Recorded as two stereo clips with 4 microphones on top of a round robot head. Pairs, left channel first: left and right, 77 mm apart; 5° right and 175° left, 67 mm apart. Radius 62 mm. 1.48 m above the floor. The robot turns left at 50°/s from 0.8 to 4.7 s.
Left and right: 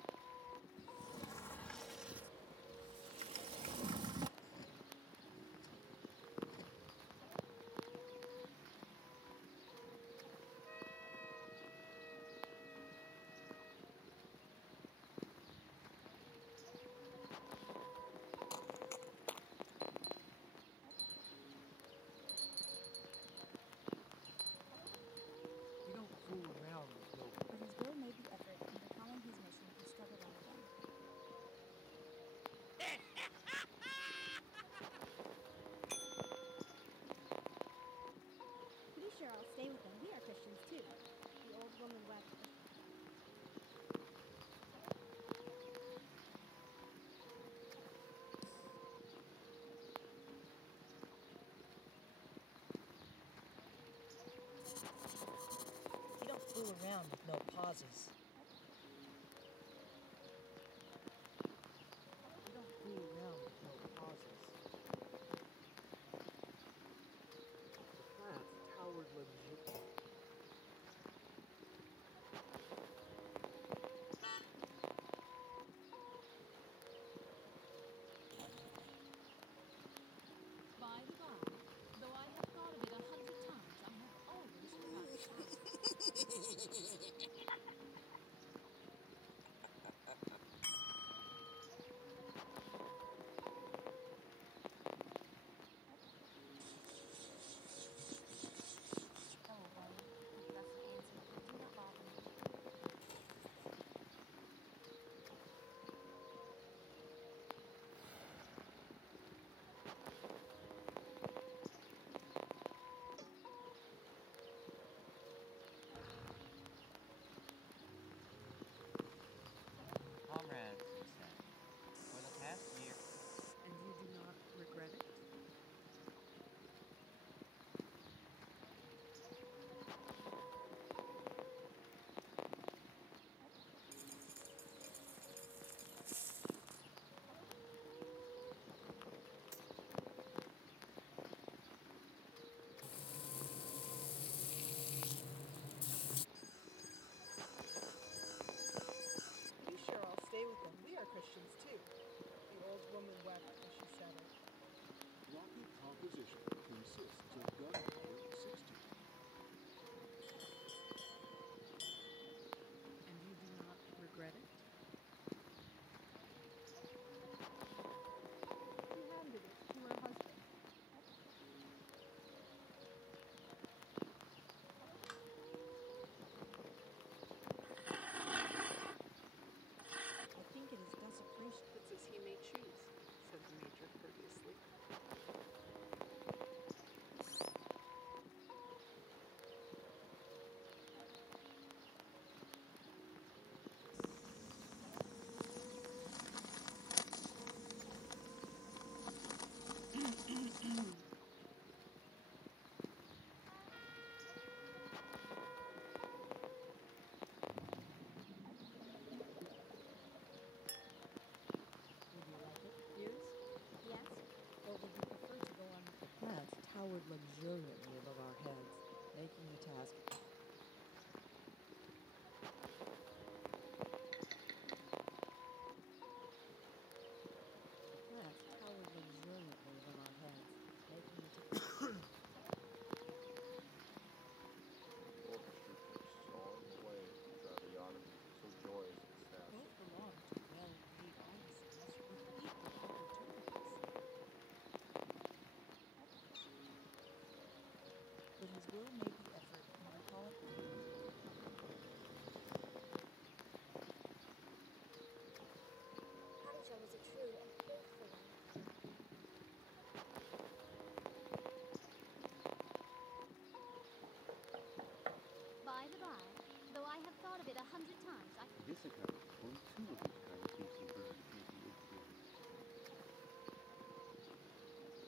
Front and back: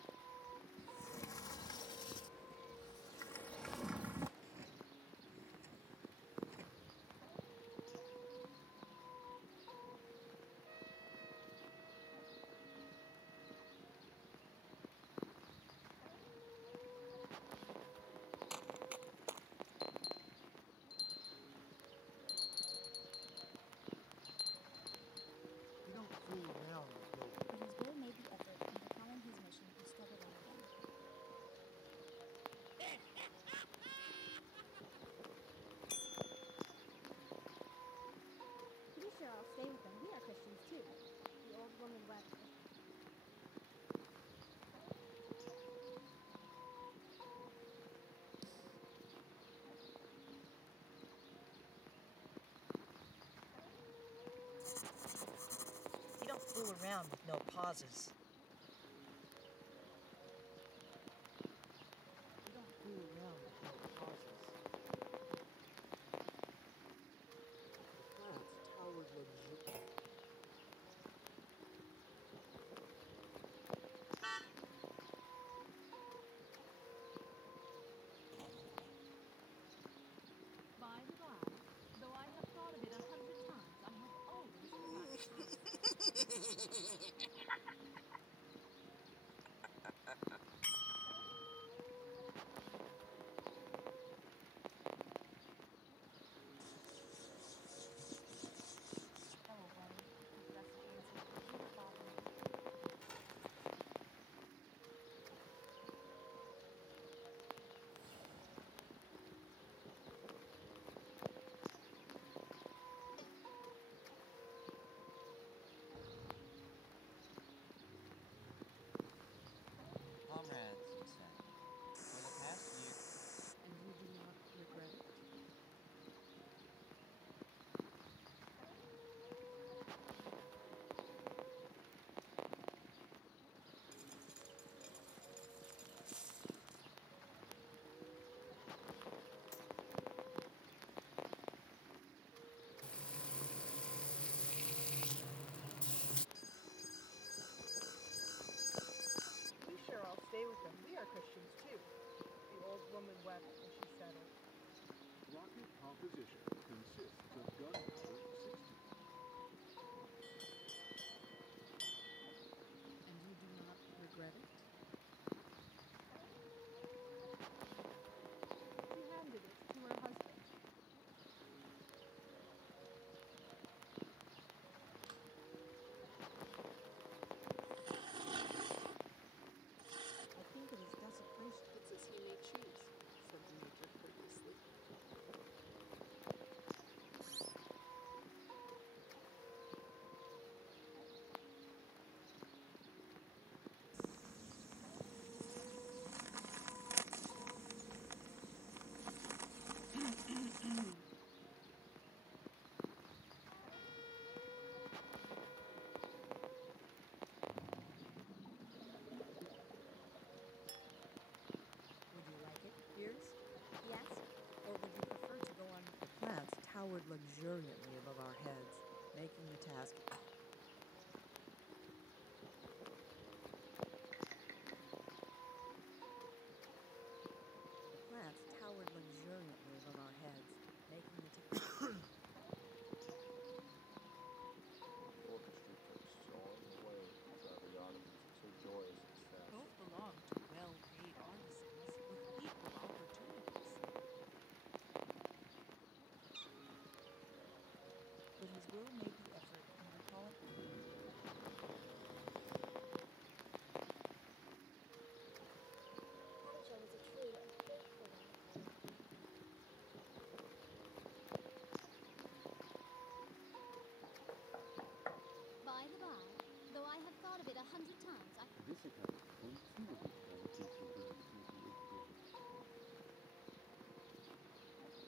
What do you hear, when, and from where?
0.8 s a sliding door: 55° left; by 4.3 s 120° right
4.4 s a drawer: 140° left; by 6.9 s 125° left
10.7 s a trumpet: 160° left
18.5 s running footsteps: 95° left; by 19.7 s 175° left
19.8 s a bell: 25° right
25.9 s a man speaking: 25° left
27.5 s a woman speaking: 25° right
32.8 s laughter: straight behind
35.9 s a bell: straight ahead
39.0 s a woman speaking: 60° right
48.4 s a snare drum: 145° left
54.6 s writing: 45° left
56.2 s a man speaking: 80° left
62.5 s a man speaking: 145° left
68.0 s a woman speaking: 15° right
69.7 s a clunk: 120° left
74.2 s a car horn: 90° left
78.3 s an explosion: 95° right
80.8 s a woman speaking: 110° right
84.6 s laughter: 70° left
90.6 s a bell: 40° left
96.6 s scissors: 55° right
99.5 s a woman speaking: 120° right
103.0 s an explosion: 70° left
107.9 s a whoosh: 165° right
113.2 s a cowbell: 35° right
116.0 s a sliding door: 170° left
120.3 s a man speaking: 10° left
122.0 s a hiss: 35° left
123.6 s a woman speaking: 145° right
133.9 s a dropped coin: 115° right
139.5 s a dropped coin: 40° right
142.8 s frying: 70° left
146.3 s an alarm: 30° left
149.6 s a woman speaking: 85° right
155.3 s a man speaking: 85° right
157.7 s a piano: 140° right
160.2 s a bell: 70° left
163.1 s a woman speaking: 5° left
168.9 s a woman speaking: 130° left
175.1 s a clap: 175° right
177.6 s tearing paper: 160° right
180.4 s a woman speaking: 55° right
181.7 s a woman speaking: 5° left
187.2 s a siren: 140° left
193.9 s crumpling: 125° left
199.9 s throat clearing: 95° right
203.5 s a trumpet: 10° right
207.5 s a splash: 60° right
210.7 s a clink: 150° right
212.1 s a woman speaking: 40° left
216.0 s a woman speaking: 50° left
220.1 s dishes clattering: 75° right
224.1 s tapping: 120° right
227.9 s a woman speaking: 50° left
231.5 s a cough: 135° left
235.2 s a man speaking: 10° right
239.5 s a woman speaking: 80° left
246.3 s a cat meowing: 100° left
248.4 s a woman speaking: 135° left
250.4 s a chime: 40° right
256.4 s a woman speaking: 135° right
258.6 s knocking: 75° right
264.0 s knocking: 65° right
265.6 s a woman speaking: 5° left
268.6 s a man speaking: 170° left